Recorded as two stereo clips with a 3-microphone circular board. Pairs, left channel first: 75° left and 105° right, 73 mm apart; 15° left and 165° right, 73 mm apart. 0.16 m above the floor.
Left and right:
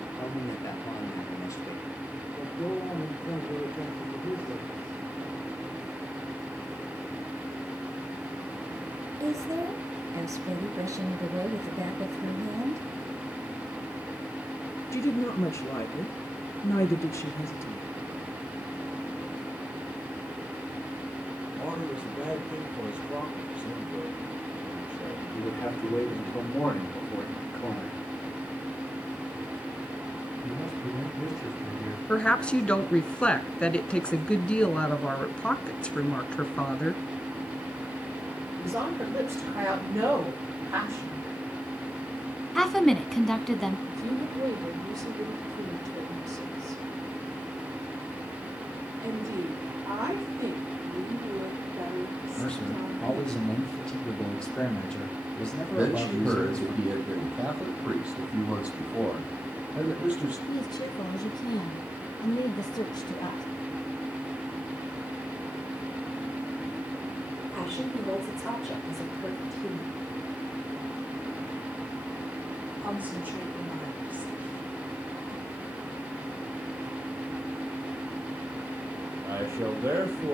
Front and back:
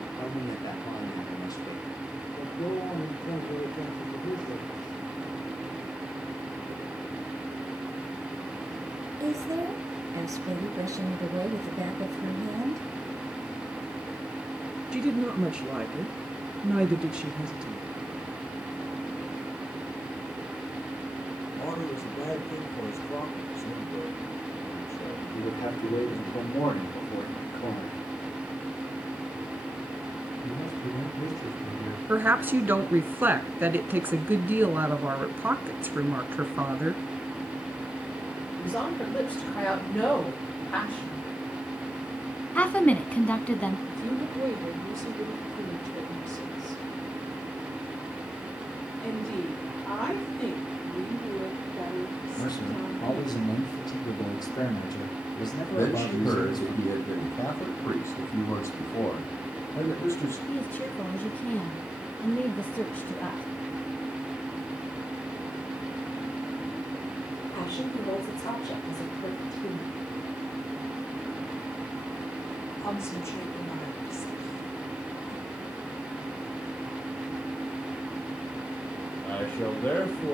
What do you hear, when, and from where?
0.2 s a man speaking: 35° left, 4 m
2.4 s a man speaking: 10° left, 7 m
9.2 s a woman speaking: 135° right, 2.5 m
14.9 s a woman speaking: 120° left, 3 m
21.5 s a man speaking: 30° right, 3.5 m
25.3 s a man speaking: 5° left, 7.5 m
30.4 s a man speaking: 20° right, 10 m
32.1 s a woman speaking: 145° left, 1.6 m
38.6 s a woman speaking: 50° right, 9 m
42.5 s a woman speaking: 5° right, 1.1 m
43.9 s a woman speaking: 120° right, 5.5 m
49.0 s a woman speaking: 60° right, 5.5 m
52.4 s a man speaking: straight ahead, 5 m
55.7 s a man speaking: 35° right, 6.5 m
60.5 s a woman speaking: 85° left, 3 m
67.4 s a woman speaking: 15° right, 9.5 m
72.8 s a woman speaking: 35° right, 7 m
79.2 s a man speaking: 50° right, 5.5 m